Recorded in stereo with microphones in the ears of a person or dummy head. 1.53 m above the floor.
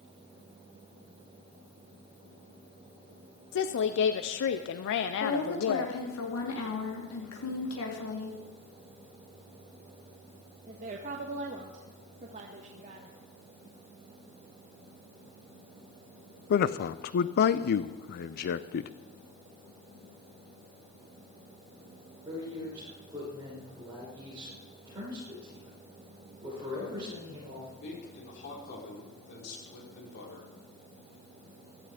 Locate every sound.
3.5 s a woman speaking: 65° left (ahead or behind), 0.8 m
5.2 s a woman speaking: 90° left, 3 m
10.7 s a woman speaking: 35° right (ahead or behind), 1.5 m
16.5 s a man speaking: 50° left (ahead or behind), 0.8 m
22.2 s a man speaking: 15° right (ahead or behind), 6.5 m
27.8 s a man speaking: 60° left (ahead or behind), 5.5 m